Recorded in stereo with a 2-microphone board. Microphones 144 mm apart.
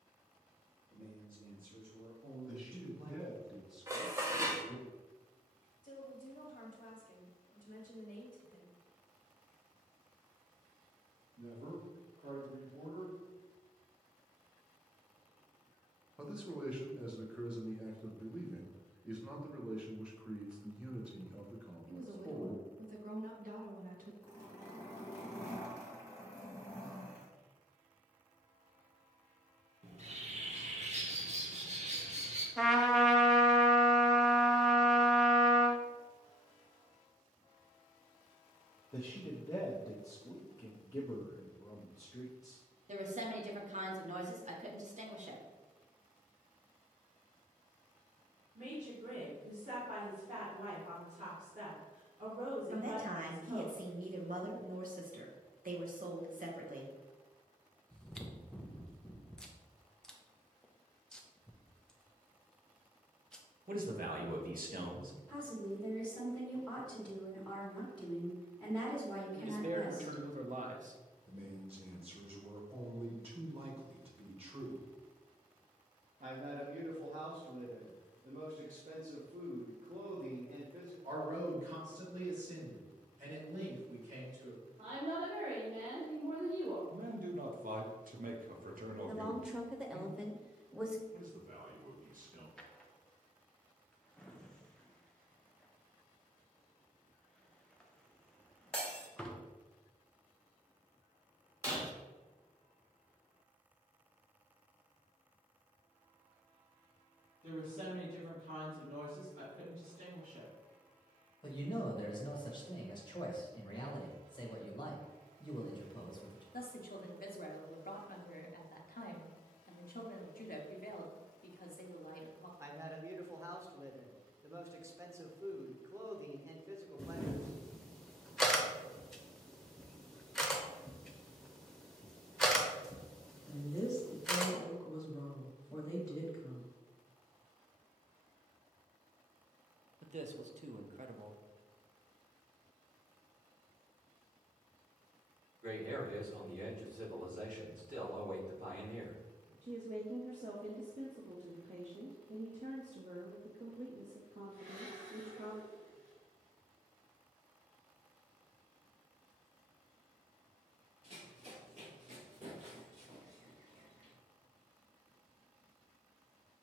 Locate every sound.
0.9 s a man speaking: 70° right (ahead or behind), 2 m; by 3.5 s 80° right, 3.5 m
2.5 s a man speaking: 5° right (ahead or behind), 1.8 m
3.9 s dishes clattering: 20° right (ahead or behind), 0.6 m
5.8 s a woman speaking: 65° left (ahead or behind), 1.1 m
11.4 s a man speaking: 75° right (ahead or behind), 2 m
16.2 s a man speaking: 5° right (ahead or behind), 0.9 m
21.9 s a woman speaking: 70° right (ahead or behind), 1.0 m
24.2 s a zipper: 20° left (ahead or behind), 1.8 m
29.8 s a bird: 50° right (ahead or behind), 0.6 m
32.6 s a trumpet: centre (ahead or behind), 0.5 m
38.9 s a man speaking: 25° left (ahead or behind), 0.7 m
42.9 s a woman speaking: 55° right (ahead or behind), 0.9 m
48.5 s a woman speaking: 60° right (ahead or behind), 1.7 m
52.7 s a woman speaking: 70° right (ahead or behind), 1.0 m
57.9 s chewing: 5° left (ahead or behind), 0.5 m
63.7 s a man speaking: 80° right, 0.9 m
65.3 s a woman speaking: 5° left (ahead or behind), 1.5 m
69.4 s a man speaking: 60° right (ahead or behind), 0.7 m
71.3 s a man speaking: 40° right (ahead or behind), 1.3 m
76.2 s a man speaking: 65° right (ahead or behind), 0.9 m
81.0 s a man speaking: 55° right (ahead or behind), 2 m
84.8 s a woman speaking: 45° right (ahead or behind), 1.4 m
86.9 s a man speaking: 75° right (ahead or behind), 0.6 m
89.1 s a woman speaking: 5° right (ahead or behind), 0.7 m
91.1 s a man speaking: 70° right (ahead or behind), 1.2 m
92.6 s a drawer: 5° left (ahead or behind), 0.6 m
98.7 s breaking glass: 10° left (ahead or behind), 1.2 m
101.6 s breaking glass: 20° right (ahead or behind), 1.1 m
107.4 s a woman speaking: 85° right, 2.0 m
111.4 s a man speaking: 30° left (ahead or behind), 1.2 m
116.5 s a woman speaking: 85° left, 0.8 m
122.6 s a man speaking: 20° right (ahead or behind), 0.8 m
127.0 s a camera shutter: 5° left (ahead or behind), 0.7 m
133.5 s a woman speaking: 20° left (ahead or behind), 1.4 m
140.0 s a man speaking: 55° right (ahead or behind), 0.5 m
145.6 s a man speaking: 65° right (ahead or behind), 1.7 m
149.6 s a woman speaking: 55° right (ahead or behind), 0.6 m
154.5 s a blender: 70° right (ahead or behind), 2 m
161.0 s running footsteps: 45° right (ahead or behind), 2 m; by 164.1 s 50° right (ahead or behind), 3 m